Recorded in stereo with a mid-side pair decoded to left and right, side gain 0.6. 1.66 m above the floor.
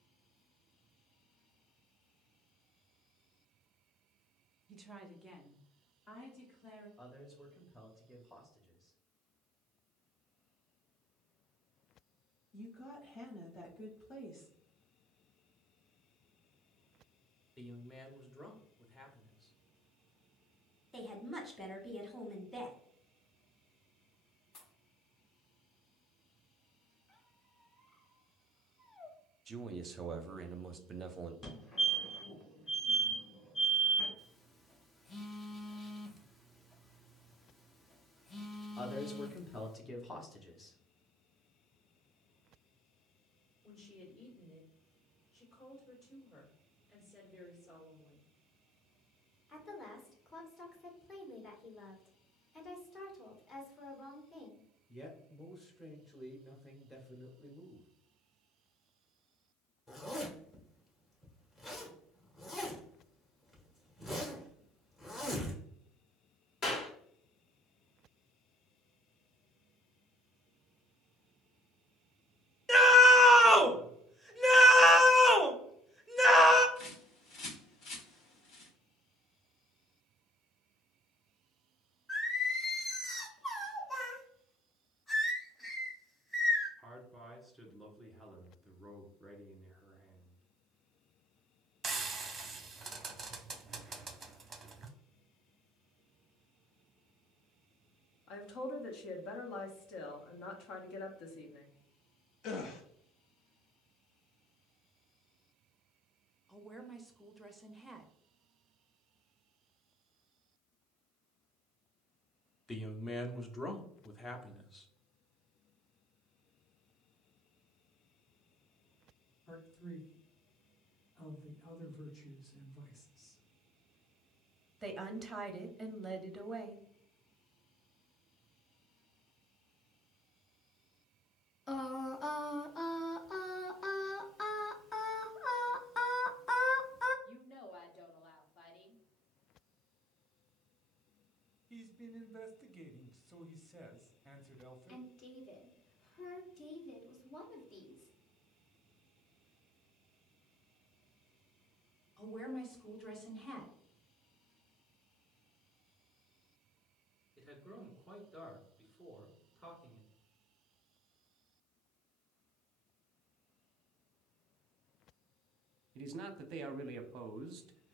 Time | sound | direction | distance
4.7 | a woman speaking | 35° right | 0.7 m
7.0 | a man speaking | 5° left | 1.0 m
12.5 | a woman speaking | 45° left | 1.1 m
17.6 | a man speaking | 15° left | 1.0 m
20.9 | a woman speaking | straight ahead | 1.4 m
24.5 | a pop | 65° left | 1.1 m
27.1 | a squeak | straight ahead | 1.6 m
29.5 | a man speaking | 35° right | 0.6 m
31.4 | a fire alarm | 20° left | 1.8 m
34.2 | a phone buzzing | 15° left | 0.5 m
38.8 | a man speaking | 20° left | 0.9 m
43.6 | a woman speaking | 35° left | 2.0 m
49.5 | a woman speaking | 30° left | 1.9 m
54.9 | a man speaking | 15° left | 1.2 m
59.9 | a zipper | 20° left | 1.4 m
66.6 | a clap | 40° left | 1.4 m
72.7 | a scream | straight ahead | 0.8 m
76.8 | a bird | 55° left | 1.5 m
82.1 | singing | 10° left | 1.6 m
86.8 | a man speaking | 5° right | 1.4 m
91.8 | frying | 30° right | 0.7 m
98.3 | a woman speaking | 65° left | 0.9 m
102.4 | a gasp | 60° left | 0.6 m
106.5 | a woman speaking | 5° right | 0.7 m
112.7 | a man speaking | 25° left | 0.8 m
119.5 | a man speaking | 40° left | 1.5 m
124.8 | a woman speaking | 20° right | 0.7 m
131.7 | singing | 25° left | 0.6 m
137.2 | a woman speaking | 50° left | 1.1 m
141.7 | a man speaking | 5° right | 0.9 m
144.9 | a woman speaking | 45° left | 1.4 m
152.2 | a woman speaking | 40° left | 1.9 m
157.4 | a man speaking | 5° left | 1.9 m
165.9 | a man speaking | 65° right | 0.6 m